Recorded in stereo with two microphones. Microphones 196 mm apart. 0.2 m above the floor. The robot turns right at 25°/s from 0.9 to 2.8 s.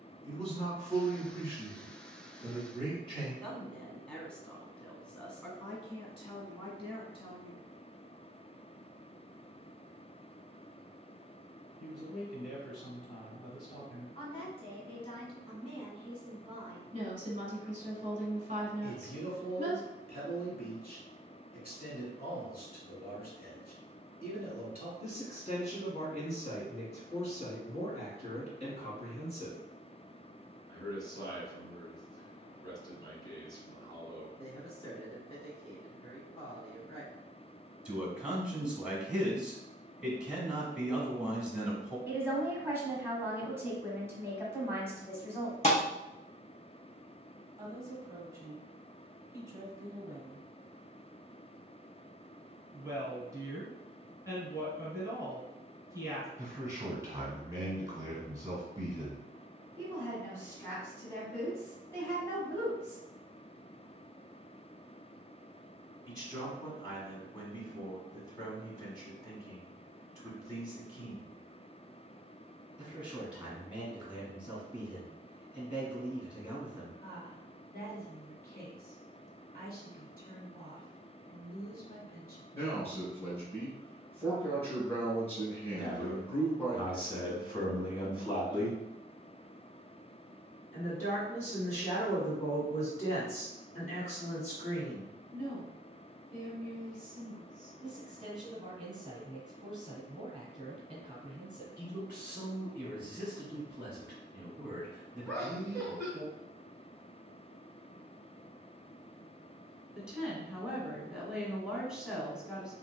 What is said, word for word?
It was not fully appreciated, but a great change. Some men, Aristotle tells us, are I can't tell you. I daren't tell you. He was awakened after some time by the stopping. On that day they dined. A man hastened by. No, said Monte Cristo, folding the five A notes. beautiful, Most pebbly beach extended almost to the water's edge, even at low tide. This extension of our insight makes foresight more accurate and comprehensive. I heard a sigh from where it rested my gaze from the hollow. They have asserted and vindicated her equality of right. To a conscience like his, it cannot be otherwise than a po- It is only a question of how long it will take women to make up their minds to this result. Others approaching, he drifted away. Well, dear, and what of it all? He asked. After a short time, the man declared himself beaten. People had no straps to their boots. They had no boots. Each drop what island when before the throne he ventured thinking 'twould please the king. After a short time, the man declared himself beaten, and begged leave to go with him. Ah, that is another case. I should be turned off and lose my pension. Now, said Fledgeby, fork out your balance in hand Never, and prove by... I said firmly and flatly. And the darkness in the shadow of the boat was dense, an excellent screen. No, they are merely symbols. This extension of our insight makes foresight more accurate and comprehensive. He looked so irresistibly pleasant, in a word, that three or four... The ten, however, that lay in the large cells got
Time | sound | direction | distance
0.2 | a man speaking | 10° left | 1.7 m
3.4 | a woman speaking | 5° left (ahead or behind) | 1.1 m
5.6 | a woman speaking | 25° left (ahead or behind) | 1.6 m
11.8 | a man speaking | centre (ahead or behind) | 1.0 m
14.2 | a woman speaking | 30° left (ahead or behind) | 1.6 m
15.5 | a woman speaking | 10° right (ahead or behind) | 1.7 m
16.9 | a woman speaking | 35° right (ahead or behind) | 1.1 m
18.8 | a man speaking | 50° left (ahead or behind) | 1.9 m
25.0 | a man speaking | 35° left (ahead or behind) | 2.0 m
30.7 | a man speaking | 20° left (ahead or behind) | 1.3 m
34.4 | a man speaking | 30° left (ahead or behind) | 1.2 m
37.9 | a man speaking | 5° right (ahead or behind) | 1.1 m
42.1 | a woman speaking | 15° right (ahead or behind) | 1.1 m
45.6 | a thud | 35° left (ahead or behind) | 0.7 m
47.6 | a woman speaking | 15° right (ahead or behind) | 1.3 m
52.7 | a woman speaking | 15° right (ahead or behind) | 1.5 m
56.4 | a man speaking | 20° right (ahead or behind) | 1.4 m
59.8 | a woman speaking | 15° left (ahead or behind) | 1.1 m
66.1 | a man speaking | 20° left (ahead or behind) | 1.4 m
72.8 | a man speaking | 5° right (ahead or behind) | 1.7 m
77.0 | a woman speaking | 50° left (ahead or behind) | 1.7 m
82.5 | a man speaking | 10° left (ahead or behind) | 1.8 m
85.8 | a man speaking | 25° left (ahead or behind) | 1.4 m
90.7 | a woman speaking | 40° left (ahead or behind) | 1.9 m
95.3 | a woman speaking | 20° left (ahead or behind) | 1.1 m
97.8 | a man speaking | 25° right (ahead or behind) | 1.3 m
101.8 | a man speaking | 10° right (ahead or behind) | 1.8 m
105.2 | laughter | 10° left (ahead or behind) | 1.1 m
110.0 | a woman speaking | 5° right (ahead or behind) | 1.1 m